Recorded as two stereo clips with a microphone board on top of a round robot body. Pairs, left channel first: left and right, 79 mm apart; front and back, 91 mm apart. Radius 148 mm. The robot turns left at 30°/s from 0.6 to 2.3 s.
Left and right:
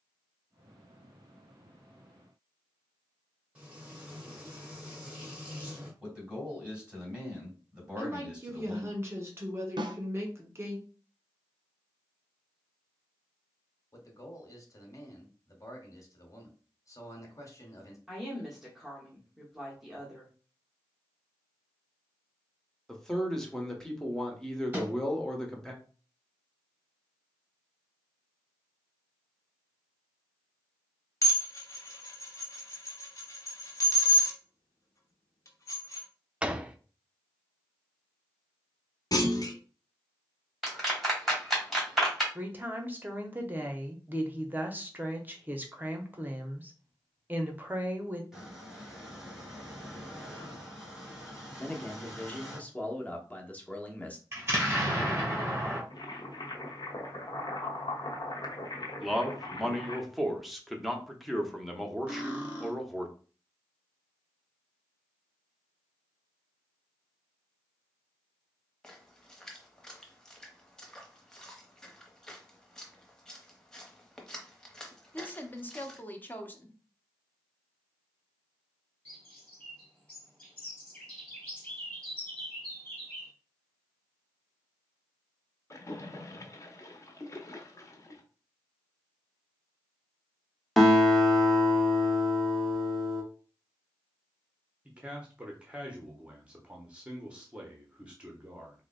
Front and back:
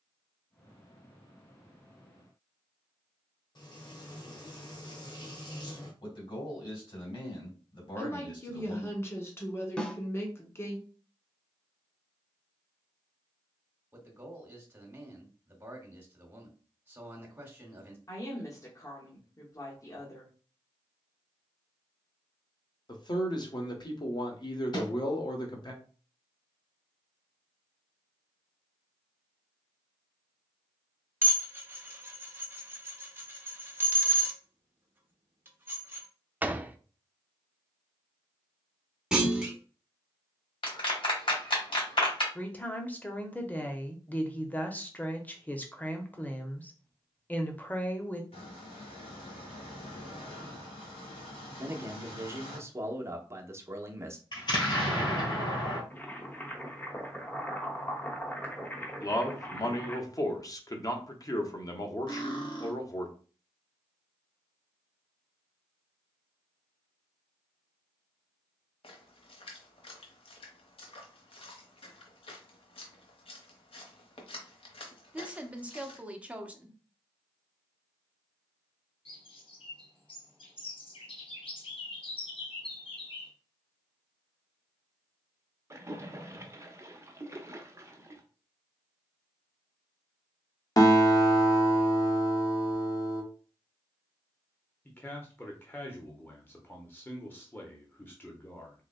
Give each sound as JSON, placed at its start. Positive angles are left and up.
{"t": 3.5, "sound": "frying", "azimuth_deg": -20, "distance_m": 1.7}
{"t": 6.0, "sound": "a man speaking", "azimuth_deg": -15, "distance_m": 3.0}
{"t": 8.0, "sound": "a woman speaking", "azimuth_deg": -50, "distance_m": 1.6}
{"t": 9.8, "sound": "a snare drum", "azimuth_deg": -75, "distance_m": 0.7}
{"t": 13.9, "sound": "a man speaking", "azimuth_deg": 115, "distance_m": 1.5}
{"t": 18.1, "sound": "a woman speaking", "azimuth_deg": 0, "distance_m": 1.3}
{"t": 22.9, "sound": "a man speaking", "azimuth_deg": 10, "distance_m": 1.2}
{"t": 24.7, "sound": "a microwave", "azimuth_deg": -25, "distance_m": 2.0}
{"t": 31.2, "sound": "dishes clattering", "azimuth_deg": 120, "distance_m": 1.0}
{"t": 36.4, "sound": "a door slam", "azimuth_deg": -140, "distance_m": 0.6}
{"t": 39.1, "sound": "a clunk", "azimuth_deg": 100, "distance_m": 1.0}
{"t": 40.6, "sound": "a clap", "azimuth_deg": -5, "distance_m": 3.0}
{"t": 42.4, "sound": "a woman speaking", "azimuth_deg": -55, "distance_m": 1.0}
{"t": 48.3, "sound": "a squeak", "azimuth_deg": -5, "distance_m": 1.5}
{"t": 51.6, "sound": "a man speaking", "azimuth_deg": 145, "distance_m": 1.0}
{"t": 54.3, "sound": "an explosion", "azimuth_deg": -35, "distance_m": 2.5}
{"t": 55.9, "sound": "boiling", "azimuth_deg": 70, "distance_m": 0.9}
{"t": 59.0, "sound": "a man speaking", "azimuth_deg": 0, "distance_m": 1.0}
{"t": 62.1, "sound": "cutlery clinking", "azimuth_deg": -20, "distance_m": 1.7}
{"t": 68.8, "sound": "a splash", "azimuth_deg": 10, "distance_m": 0.9}
{"t": 75.1, "sound": "a woman speaking", "azimuth_deg": 120, "distance_m": 0.8}
{"t": 79.0, "sound": "a bird", "azimuth_deg": 15, "distance_m": 1.9}
{"t": 85.7, "sound": "a splash", "azimuth_deg": 125, "distance_m": 0.8}
{"t": 90.8, "sound": "a guitar", "azimuth_deg": 0, "distance_m": 1.3}
{"t": 94.8, "sound": "a man speaking", "azimuth_deg": -35, "distance_m": 1.0}